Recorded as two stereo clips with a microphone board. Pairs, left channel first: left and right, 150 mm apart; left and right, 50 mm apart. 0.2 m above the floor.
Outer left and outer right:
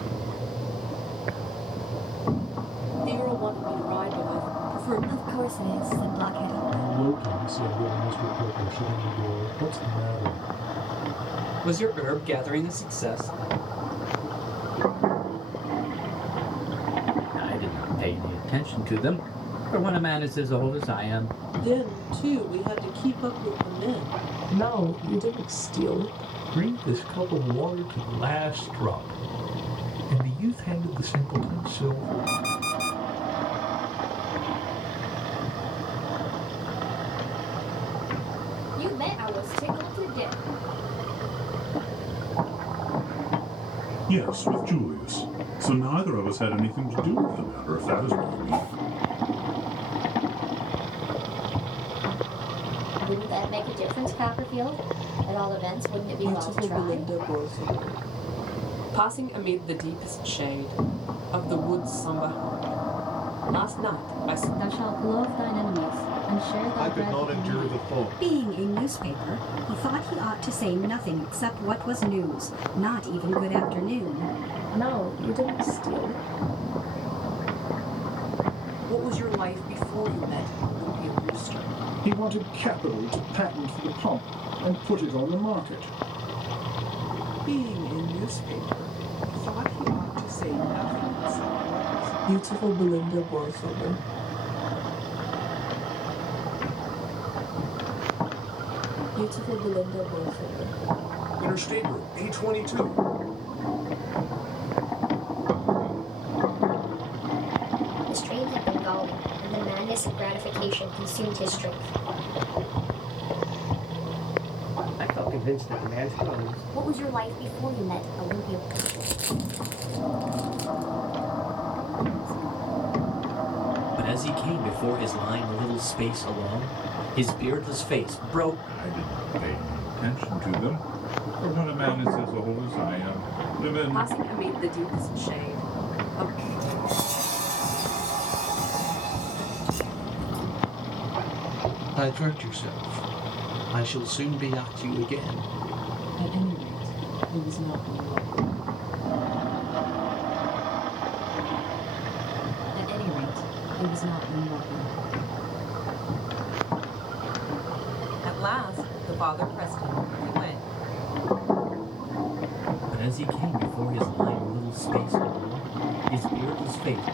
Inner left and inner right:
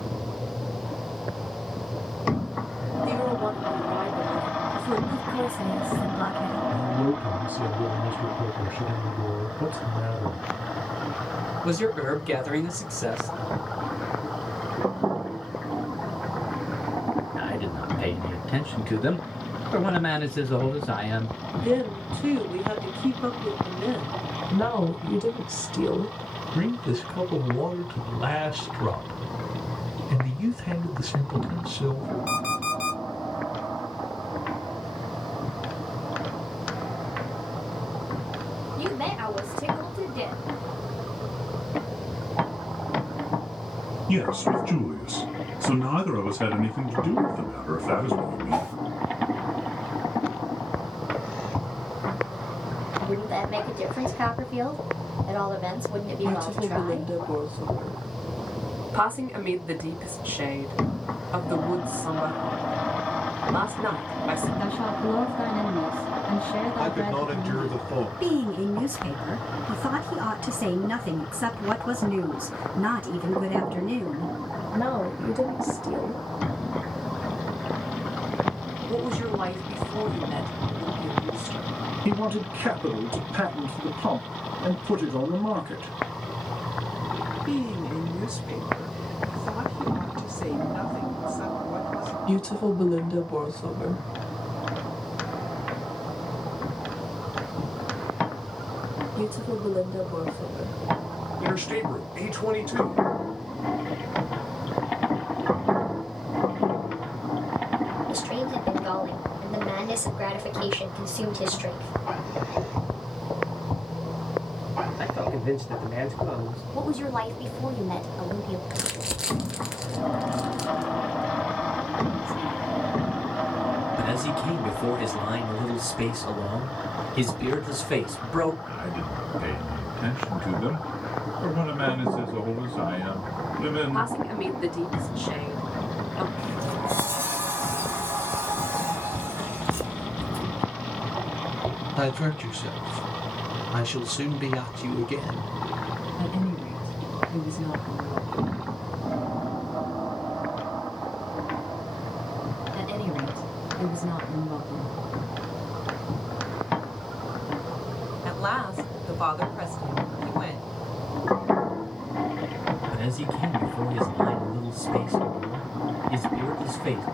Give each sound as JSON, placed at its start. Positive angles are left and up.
{"t": 3.0, "sound": "a woman speaking", "side_deg": -45, "distance_m": 2.0}
{"t": 5.1, "sound": "a woman speaking", "side_deg": 30, "distance_m": 1.4}
{"t": 6.7, "sound": "a man speaking", "side_deg": -35, "distance_m": 1.5}
{"t": 11.6, "sound": "a man speaking", "side_deg": 5, "distance_m": 2.0}
{"t": 17.4, "sound": "a man speaking", "side_deg": 20, "distance_m": 1.5}
{"t": 21.6, "sound": "a woman speaking", "side_deg": -35, "distance_m": 1.4}
{"t": 24.5, "sound": "a woman speaking", "side_deg": 20, "distance_m": 1.4}
{"t": 26.6, "sound": "a man speaking", "side_deg": -15, "distance_m": 1.2}
{"t": 32.3, "sound": "an alarm clock", "side_deg": -15, "distance_m": 2.5}
{"t": 38.8, "sound": "a woman speaking", "side_deg": -25, "distance_m": 1.5}
{"t": 44.1, "sound": "a man speaking", "side_deg": -20, "distance_m": 1.5}
{"t": 48.5, "sound": "a whoosh", "side_deg": -15, "distance_m": 1.6}
{"t": 53.1, "sound": "a woman speaking", "side_deg": -30, "distance_m": 1.5}
{"t": 56.2, "sound": "a woman speaking", "side_deg": -25, "distance_m": 1.2}
{"t": 58.9, "sound": "a woman speaking", "side_deg": -40, "distance_m": 1.3}
{"t": 64.6, "sound": "a woman speaking", "side_deg": 30, "distance_m": 1.2}
{"t": 66.8, "sound": "a man speaking", "side_deg": 5, "distance_m": 1.1}
{"t": 68.2, "sound": "a woman speaking", "side_deg": -35, "distance_m": 2.5}
{"t": 74.7, "sound": "a woman speaking", "side_deg": -5, "distance_m": 2.5}
{"t": 78.9, "sound": "a woman speaking", "side_deg": -15, "distance_m": 2.5}
{"t": 82.0, "sound": "a man speaking", "side_deg": -40, "distance_m": 1.8}
{"t": 87.5, "sound": "a woman speaking", "side_deg": -15, "distance_m": 1.7}
{"t": 92.3, "sound": "a woman speaking", "side_deg": 20, "distance_m": 1.0}
{"t": 99.2, "sound": "a woman speaking", "side_deg": -45, "distance_m": 2.0}
{"t": 101.4, "sound": "a man speaking", "side_deg": -20, "distance_m": 1.6}
{"t": 108.1, "sound": "a woman speaking", "side_deg": -15, "distance_m": 2.5}
{"t": 115.0, "sound": "a man speaking", "side_deg": -10, "distance_m": 1.5}
{"t": 116.7, "sound": "a woman speaking", "side_deg": 15, "distance_m": 1.1}
{"t": 118.7, "sound": "crumpling", "side_deg": -10, "distance_m": 0.7}
{"t": 124.0, "sound": "a man speaking", "side_deg": 5, "distance_m": 2.5}
{"t": 128.7, "sound": "a man speaking", "side_deg": -25, "distance_m": 2.5}
{"t": 133.9, "sound": "a woman speaking", "side_deg": 20, "distance_m": 1.3}
{"t": 136.4, "sound": "a sliding door", "side_deg": -50, "distance_m": 1.3}
{"t": 142.0, "sound": "a man speaking", "side_deg": 5, "distance_m": 1.5}
{"t": 146.2, "sound": "a woman speaking", "side_deg": 40, "distance_m": 1.8}
{"t": 152.8, "sound": "a woman speaking", "side_deg": -25, "distance_m": 1.7}
{"t": 158.2, "sound": "a woman speaking", "side_deg": -10, "distance_m": 1.4}
{"t": 162.9, "sound": "a man speaking", "side_deg": -10, "distance_m": 3.0}